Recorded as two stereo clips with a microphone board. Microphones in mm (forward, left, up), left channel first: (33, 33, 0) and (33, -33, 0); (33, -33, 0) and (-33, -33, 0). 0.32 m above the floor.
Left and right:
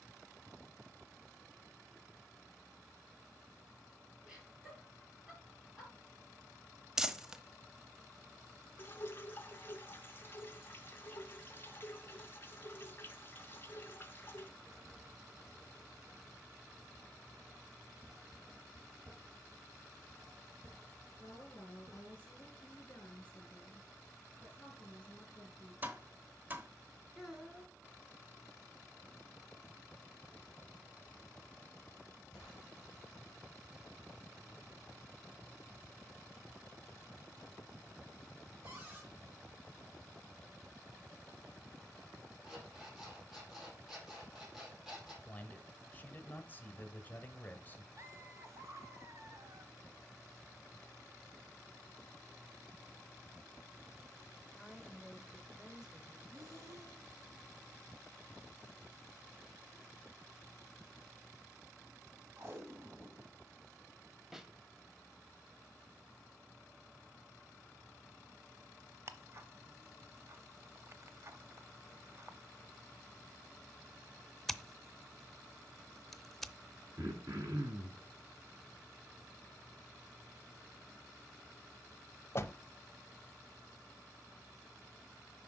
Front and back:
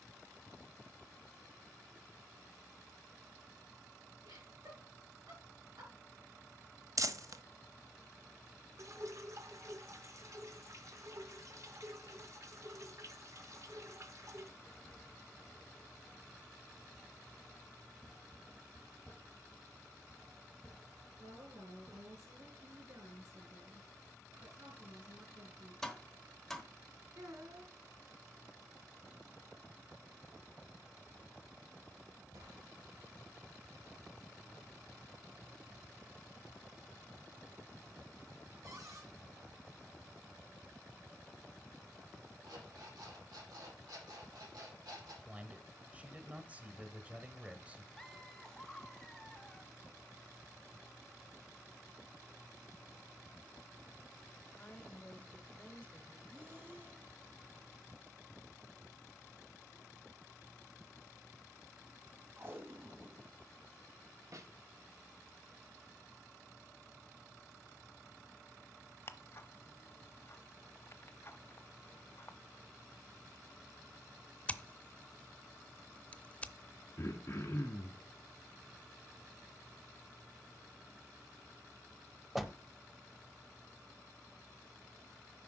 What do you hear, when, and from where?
4.2 s laughter: 170° right, 6.5 m
7.0 s crumpling: 170° right, 0.5 m
8.8 s dripping: 145° left, 0.7 m
14.6 s writing: 90° right, 3 m
21.2 s a woman speaking: 155° left, 5 m
25.8 s tapping: 80° right, 1.0 m
27.1 s a child speaking: 175° right, 1.6 m
32.3 s a gunshot: 175° left, 5.5 m
38.6 s a cupboard door: 160° right, 4 m
42.4 s an alarm clock: 175° right, 5 m
45.2 s a man speaking: 125° left, 1.0 m
48.0 s laughter: 80° right, 1.2 m
54.6 s a woman speaking: 25° right, 1.1 m
56.3 s breathing: 120° right, 2.5 m
62.4 s tape being pulled: 135° right, 1.7 m
64.3 s a snare drum: 175° right, 1.0 m
69.1 s ticking: 45° right, 0.6 m
74.5 s scissors: 15° left, 0.6 m
77.0 s throat clearing: 55° right, 1.6 m
82.3 s a door slam: 95° left, 0.7 m